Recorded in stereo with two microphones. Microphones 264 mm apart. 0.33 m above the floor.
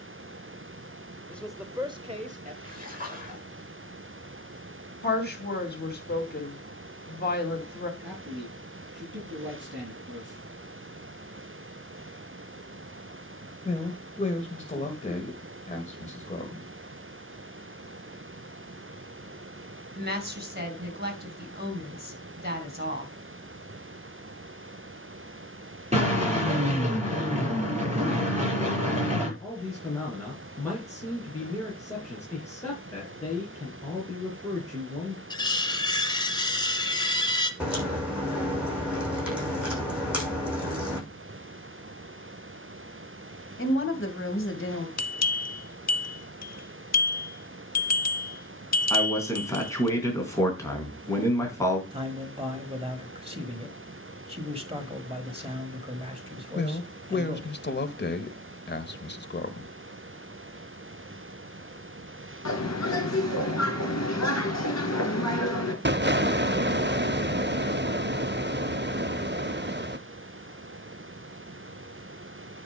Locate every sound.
1.3 s a man speaking: 5° left (ahead or behind), 1.0 m; by 2.5 s 30° right (ahead or behind), 1.2 m
2.6 s a splash: 30° right (ahead or behind), 5 m
5.0 s a woman speaking: 40° left (ahead or behind), 2.5 m
8.0 s a man speaking: 45° right (ahead or behind), 6.5 m
13.7 s a man speaking: 25° left (ahead or behind), 1.8 m
19.9 s a woman speaking: 40° right (ahead or behind), 3 m
25.9 s a drill: 25° right (ahead or behind), 6 m
29.4 s a man speaking: 10° left (ahead or behind), 4 m
35.3 s cutlery clinking: 15° left (ahead or behind), 1.1 m
37.6 s a crack: 5° right (ahead or behind), 6.5 m
43.6 s a woman speaking: 50° left (ahead or behind), 2 m
45.0 s a bell: 75° left (ahead or behind), 0.7 m
48.9 s a man speaking: 10° left (ahead or behind), 4 m
51.9 s a man speaking: 20° right (ahead or behind), 1.5 m
56.5 s a man speaking: 40° left (ahead or behind), 1.1 m
62.5 s a bird: 80° left, 1.6 m
65.8 s an explosion: 40° right (ahead or behind), 0.6 m